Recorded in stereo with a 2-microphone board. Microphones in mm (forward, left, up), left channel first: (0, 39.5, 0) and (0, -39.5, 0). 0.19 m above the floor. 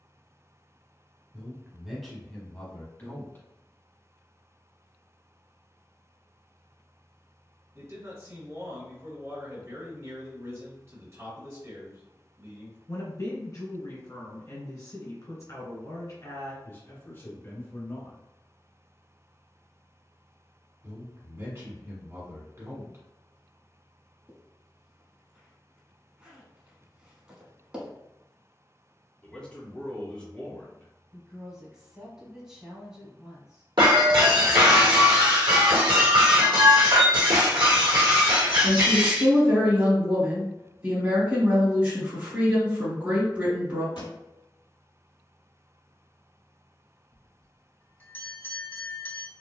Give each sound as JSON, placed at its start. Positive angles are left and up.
{"t": 1.3, "sound": "a man speaking", "side_deg": -25, "distance_m": 1.2}
{"t": 7.8, "sound": "a man speaking", "side_deg": -40, "distance_m": 1.8}
{"t": 12.9, "sound": "a woman speaking", "side_deg": 45, "distance_m": 1.7}
{"t": 16.6, "sound": "a man speaking", "side_deg": 30, "distance_m": 2.0}
{"t": 20.8, "sound": "a man speaking", "side_deg": -35, "distance_m": 1.7}
{"t": 24.3, "sound": "a zipper", "side_deg": -15, "distance_m": 1.0}
{"t": 29.2, "sound": "a man speaking", "side_deg": 10, "distance_m": 1.3}
{"t": 31.1, "sound": "a woman speaking", "side_deg": -10, "distance_m": 1.0}
{"t": 33.8, "sound": "breaking glass", "side_deg": -85, "distance_m": 1.5}
{"t": 38.6, "sound": "a woman speaking", "side_deg": -25, "distance_m": 1.5}
{"t": 44.0, "sound": "a pop", "side_deg": 80, "distance_m": 1.0}
{"t": 47.1, "sound": "a bell", "side_deg": 25, "distance_m": 0.8}